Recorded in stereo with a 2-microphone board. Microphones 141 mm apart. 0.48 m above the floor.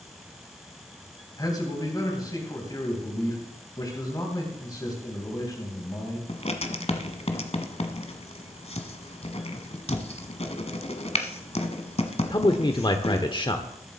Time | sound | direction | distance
1.4 | a man speaking | 30° left (ahead or behind) | 3.5 m
6.3 | writing | 50° left (ahead or behind) | 1.3 m
12.3 | a man speaking | 35° left (ahead or behind) | 0.9 m